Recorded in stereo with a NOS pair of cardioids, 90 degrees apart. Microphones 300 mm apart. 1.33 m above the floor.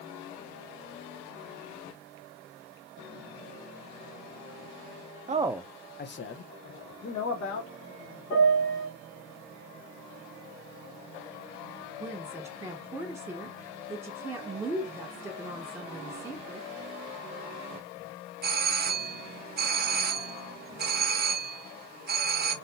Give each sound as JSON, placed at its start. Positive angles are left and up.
{"t": 5.3, "sound": "a man speaking", "azimuth_deg": -25, "distance_m": 0.6}
{"t": 8.3, "sound": "a piano", "azimuth_deg": 65, "distance_m": 2.0}
{"t": 12.0, "sound": "a woman speaking", "azimuth_deg": -10, "distance_m": 1.4}
{"t": 18.4, "sound": "a doorbell", "azimuth_deg": -35, "distance_m": 0.7}